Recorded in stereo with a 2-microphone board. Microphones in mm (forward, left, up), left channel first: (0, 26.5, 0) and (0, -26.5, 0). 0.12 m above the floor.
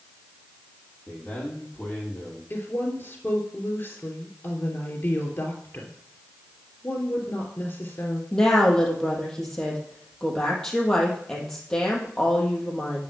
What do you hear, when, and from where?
1.1 s a man speaking: 30° left (ahead or behind), 5.5 m
2.5 s a woman speaking: 45° left (ahead or behind), 2.5 m
8.3 s a woman speaking: 15° left (ahead or behind), 3.5 m